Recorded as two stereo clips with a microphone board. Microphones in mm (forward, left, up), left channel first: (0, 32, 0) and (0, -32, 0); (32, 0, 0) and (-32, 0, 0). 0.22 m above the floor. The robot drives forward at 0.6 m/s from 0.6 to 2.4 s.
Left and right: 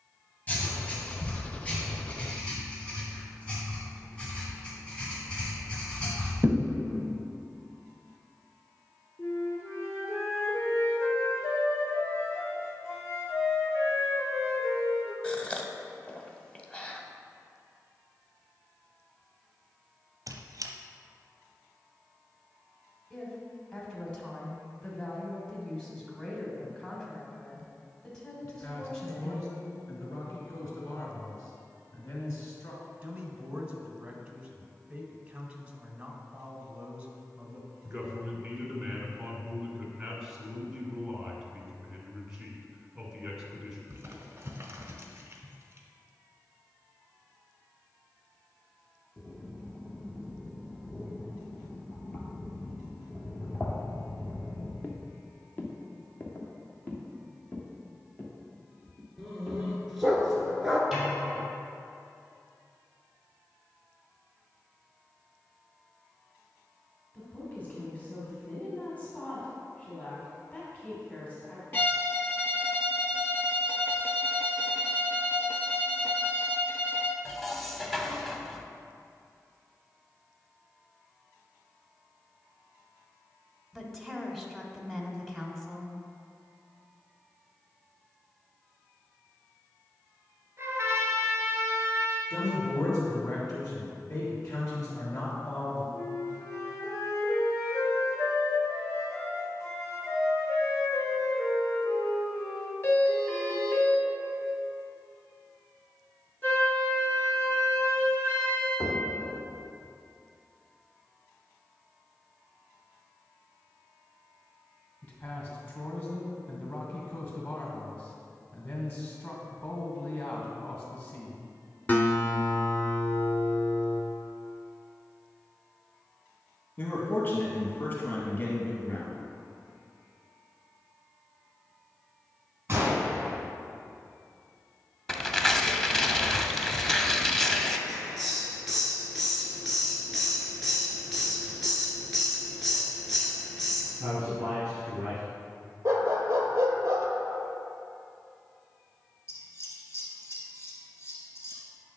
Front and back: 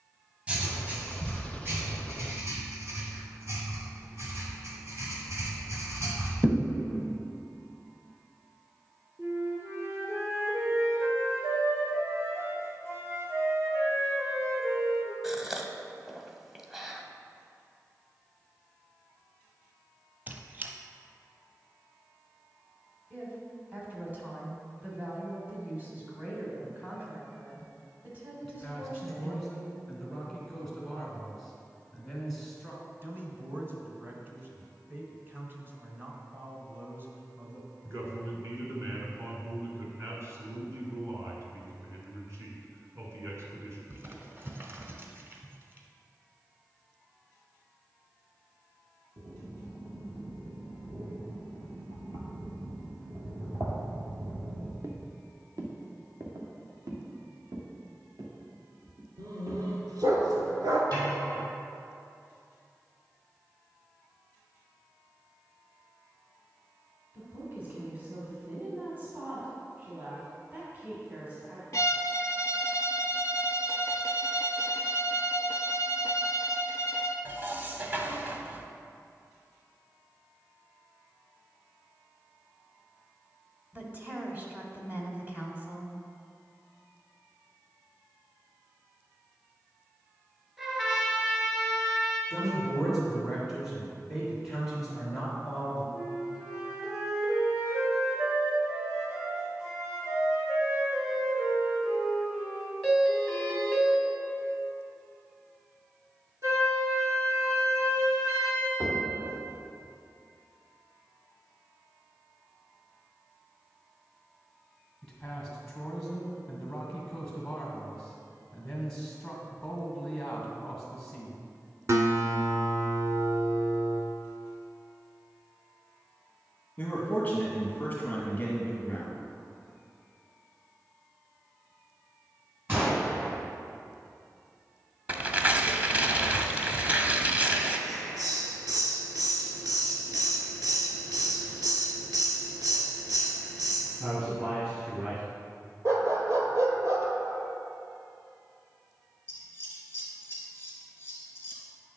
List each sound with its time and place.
0.5 s writing: 130° left, 1.6 m; by 6.3 s 160° left, 2 m
6.4 s a thud: 125° right, 0.6 m
9.2 s a flute: 130° left, 1.7 m
15.2 s a gasp: 110° left, 0.7 m
20.3 s a squeak: 115° right, 0.8 m
23.1 s a woman speaking: 160° left, 1.5 m
28.4 s a man speaking: 85° left, 2 m
33.0 s a man speaking: 150° right, 1.5 m
37.9 s a man speaking: 170° right, 1.9 m
43.9 s crumpling: 135° right, 1.0 m
49.2 s breathing: 160° left, 1.5 m
54.8 s footsteps: 150° left, 1.2 m
59.2 s a dog barking: 175° right, 1.6 m
60.9 s a snare drum: 170° right, 3 m
67.1 s a woman speaking: 140° left, 1.9 m
71.7 s a violin: 40° left, 0.7 m
77.2 s dishes clattering: 170° left, 0.7 m
83.7 s a woman speaking: 175° left, 1.2 m
90.6 s a trumpet: 105° right, 1.4 m
92.3 s a man speaking: 110° left, 3 m
95.9 s a flute: 105° left, 2.5 m
102.8 s a doorbell: 85° left, 2.0 m
106.4 s a flute: 145° left, 2.5 m
108.8 s knocking: 130° left, 1.3 m
115.0 s a man speaking: 80° left, 2 m
121.9 s a guitar: 145° left, 1.4 m
126.8 s a man speaking: 55° left, 2 m
132.7 s a gunshot: 130° right, 2.5 m
135.1 s tearing paper: 165° left, 0.6 m
137.9 s a hiss: straight behind, 1.8 m
144.0 s a man speaking: 125° right, 3 m
145.8 s a dog barking: 140° right, 1.2 m
149.3 s scissors: 55° left, 1.8 m